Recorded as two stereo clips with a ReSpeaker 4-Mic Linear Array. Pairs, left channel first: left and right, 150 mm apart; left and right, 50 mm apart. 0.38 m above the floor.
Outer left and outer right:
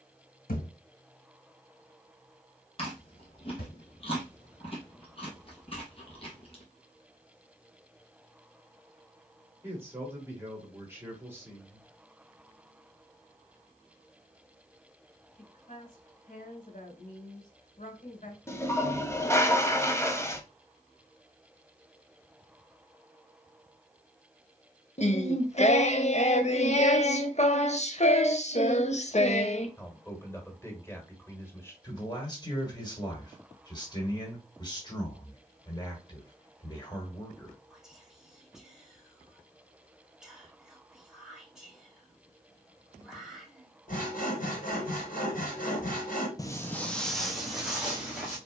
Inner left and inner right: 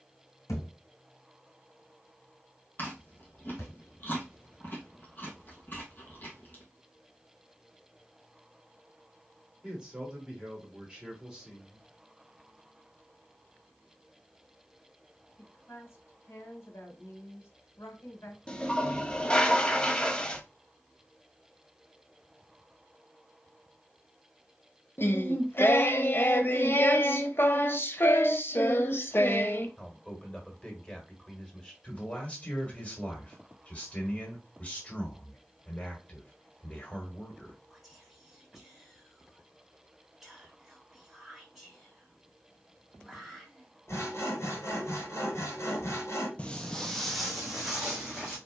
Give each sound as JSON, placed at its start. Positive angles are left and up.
{"t": 0.5, "sound": "a thud", "side_deg": 75, "distance_m": 1.4}
{"t": 2.8, "sound": "chewing", "side_deg": 40, "distance_m": 1.8}
{"t": 9.6, "sound": "a man speaking", "side_deg": -15, "distance_m": 1.7}
{"t": 15.4, "sound": "a woman speaking", "side_deg": 60, "distance_m": 2.0}
{"t": 18.5, "sound": "a toilet flushing", "side_deg": 20, "distance_m": 0.6}
{"t": 25.0, "sound": "singing", "side_deg": 50, "distance_m": 0.6}
{"t": 29.8, "sound": "a man speaking", "side_deg": 15, "distance_m": 1.4}
{"t": 31.8, "sound": "a man speaking", "side_deg": 25, "distance_m": 1.4}
{"t": 37.7, "sound": "whispering", "side_deg": -5, "distance_m": 1.4}
{"t": 43.9, "sound": "sawing", "side_deg": 65, "distance_m": 2.5}
{"t": 46.4, "sound": "footsteps", "side_deg": 25, "distance_m": 0.6}